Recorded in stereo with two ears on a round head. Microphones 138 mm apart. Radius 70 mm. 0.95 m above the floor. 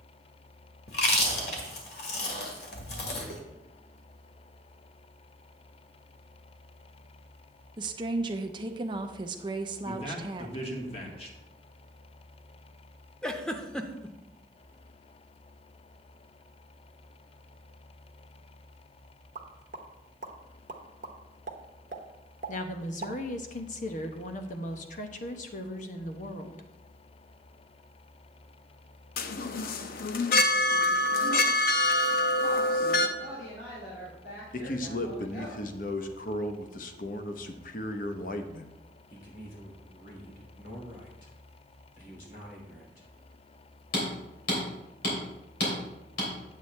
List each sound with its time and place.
0.9 s chewing: 65° left (ahead or behind), 1.7 m
7.8 s a woman speaking: 30° right (ahead or behind), 0.6 m
9.8 s a man speaking: 40° left (ahead or behind), 1.5 m
13.2 s a giggle: 5° left (ahead or behind), 0.6 m
19.4 s a pop: 50° right (ahead or behind), 0.8 m
22.5 s a woman speaking: 55° left (ahead or behind), 0.9 m
29.2 s a chime: 65° left (ahead or behind), 0.6 m
33.2 s a woman speaking: 75° left (ahead or behind), 2.5 m
34.5 s a man speaking: 55° left (ahead or behind), 0.8 m
39.1 s a man speaking: 60° left (ahead or behind), 3 m
43.9 s hammering: 70° left (ahead or behind), 3 m